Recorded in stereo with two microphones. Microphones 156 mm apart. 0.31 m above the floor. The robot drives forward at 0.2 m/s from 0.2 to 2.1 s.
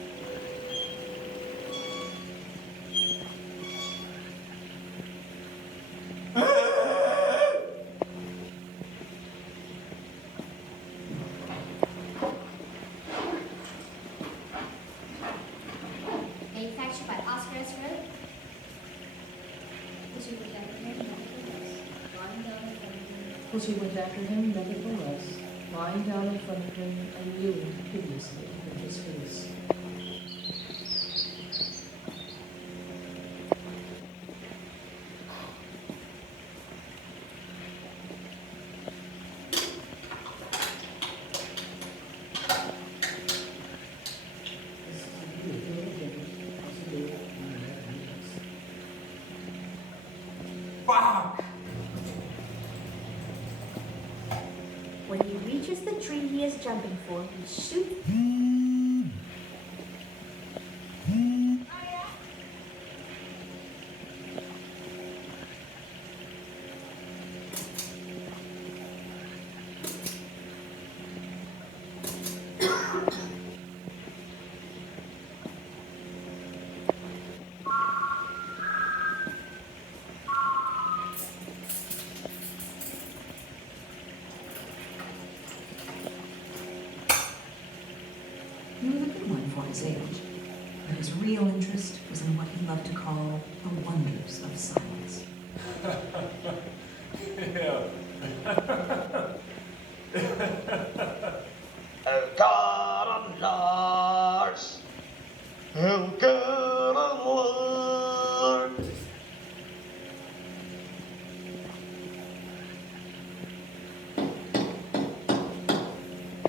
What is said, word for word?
Pussy went after him, nevertheless, lying down in front of him and mewing piteously in his face. Fuck! When he reaches the tree he is jumping for, he shoots. His age, but his real interest was in what he loved to call the wonders of science. Oh God on Mars! Oh God on Mars!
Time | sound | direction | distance
0.7 | a squeak | 10° left (ahead or behind) | 4.5 m
6.3 | a scream | 25° left (ahead or behind) | 2 m
11.1 | a zipper | 30° left (ahead or behind) | 4.5 m
16.5 | a woman speaking | 65° left (ahead or behind) | 2.5 m
20.1 | a woman speaking | 55° left (ahead or behind) | 4 m
23.5 | a woman speaking | 10° left (ahead or behind) | 1.1 m
30.0 | a bird | 35° left (ahead or behind) | 1.7 m
35.3 | whispering | 20° left (ahead or behind) | 1.0 m
39.5 | crumpling | 35° left (ahead or behind) | 3 m
44.9 | a man speaking | 45° left (ahead or behind) | 4 m
50.9 | a shout | 50° left (ahead or behind) | 2 m
55.1 | a woman speaking | 10° right (ahead or behind) | 1.4 m
58.0 | a phone buzzing | 75° left (ahead or behind) | 0.6 m
61.7 | a child speaking | 65° left (ahead or behind) | 1.6 m
67.5 | a camera shutter | 10° left (ahead or behind) | 3.5 m
72.6 | a cough | 65° left (ahead or behind) | 2 m
77.6 | a ringtone | 20° left (ahead or behind) | 5 m
81.1 | keys jangling | 5° left (ahead or behind) | 3.5 m
87.1 | breaking glass | 50° left (ahead or behind) | 5 m
88.8 | a woman speaking | 25° left (ahead or behind) | 3.5 m
95.5 | laughter | 15° left (ahead or behind) | 2.5 m
102.1 | singing | 30° left (ahead or behind) | 0.7 m
108.8 | writing | 30° left (ahead or behind) | 1.6 m
114.2 | a thud | 60° left (ahead or behind) | 1.7 m